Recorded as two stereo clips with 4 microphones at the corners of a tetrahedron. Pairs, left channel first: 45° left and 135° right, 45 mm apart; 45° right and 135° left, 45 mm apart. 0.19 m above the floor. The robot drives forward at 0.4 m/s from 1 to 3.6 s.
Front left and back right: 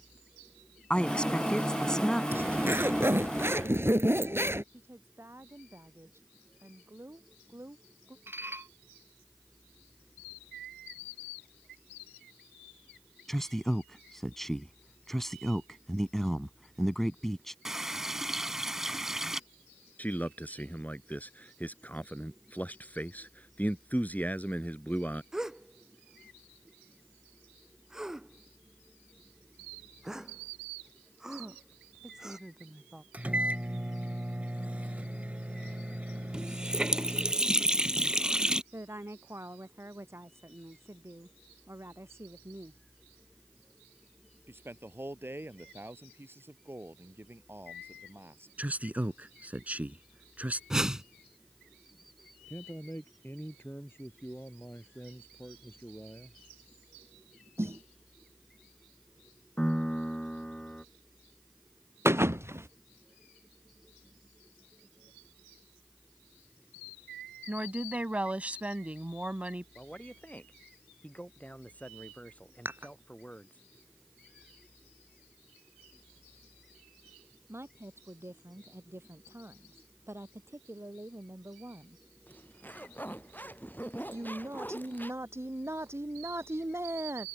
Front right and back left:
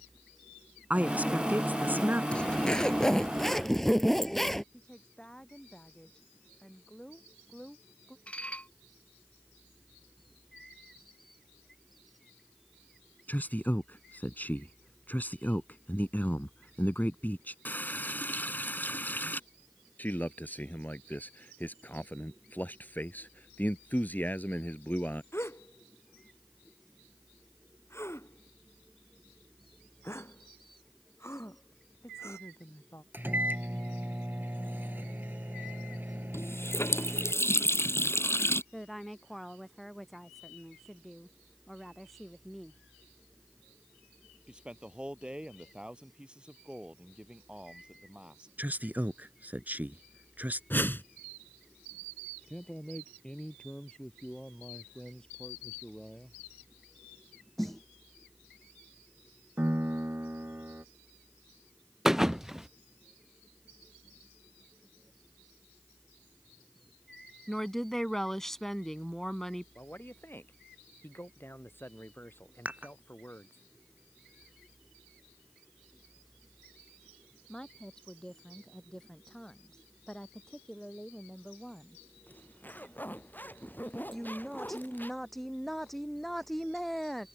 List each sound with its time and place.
0.9 s a woman speaking: 100° left; by 2.2 s 120° left
2.3 s a zipper: 110° right; by 4.6 s 130° right
4.7 s a woman speaking: 115° right
8.3 s dishes clattering: 110° right
13.3 s a man speaking: 35° right
17.6 s a running tap: 55° right
20.0 s a man speaking: straight ahead
25.3 s a gasp: 55° right
31.4 s a woman speaking: 55° right
33.1 s a microwave: 175° left
36.3 s a running tap: 65° right
38.7 s a woman speaking: 135° right
44.5 s a man speaking: 160° right
48.6 s a man speaking: 175° left
50.7 s a whoosh: 60° right
52.5 s a man speaking: 25° left
57.6 s a snare drum: 130° right
59.6 s a piano: 115° left
62.0 s a thud: 145° right
67.5 s a woman speaking: 120° right
69.8 s a man speaking: 10° right
72.7 s dishes clattering: 170° right
77.5 s a woman speaking: 120° right
82.3 s a zipper: straight ahead
84.1 s a woman speaking: 130° right